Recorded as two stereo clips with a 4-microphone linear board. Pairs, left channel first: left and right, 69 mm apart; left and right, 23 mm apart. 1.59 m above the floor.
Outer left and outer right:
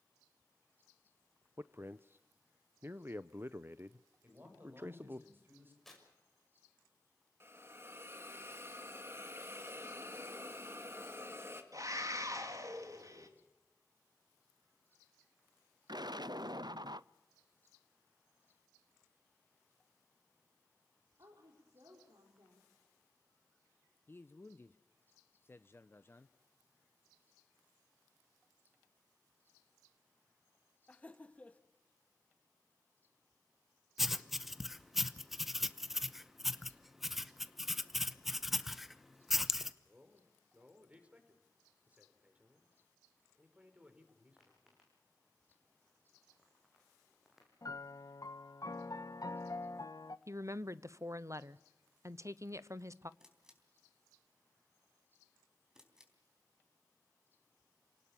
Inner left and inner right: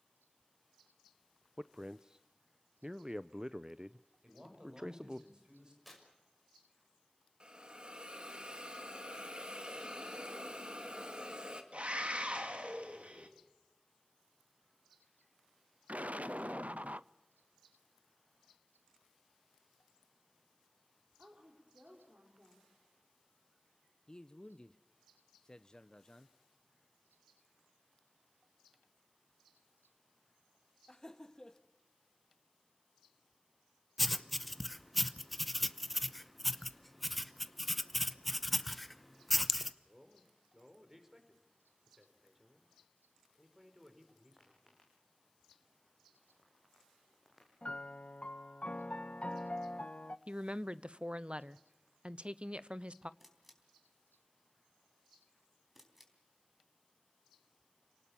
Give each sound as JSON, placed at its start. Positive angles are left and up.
{"t": 1.6, "sound": "a man speaking", "side_deg": -35, "distance_m": 0.5}
{"t": 4.2, "sound": "a man speaking", "side_deg": -30, "distance_m": 7.5}
{"t": 5.8, "sound": "tearing paper", "side_deg": 5, "distance_m": 6.0}
{"t": 7.4, "sound": "a hiss", "side_deg": -40, "distance_m": 2.5}
{"t": 11.7, "sound": "a scream", "side_deg": -55, "distance_m": 3.0}
{"t": 15.9, "sound": "an explosion", "side_deg": -85, "distance_m": 0.5}
{"t": 21.2, "sound": "a woman speaking", "side_deg": -65, "distance_m": 4.5}
{"t": 24.1, "sound": "a man speaking", "side_deg": 35, "distance_m": 0.7}
{"t": 30.9, "sound": "laughter", "side_deg": 20, "distance_m": 1.8}
{"t": 34.0, "sound": "writing", "side_deg": 0, "distance_m": 0.8}
{"t": 39.8, "sound": "a man speaking", "side_deg": -15, "distance_m": 4.5}
{"t": 44.4, "sound": "footsteps", "side_deg": -10, "distance_m": 9.0}
{"t": 47.6, "sound": "a piano", "side_deg": 60, "distance_m": 0.9}
{"t": 50.3, "sound": "a woman speaking", "side_deg": -50, "distance_m": 0.8}
{"t": 53.2, "sound": "a camera shutter", "side_deg": -10, "distance_m": 3.5}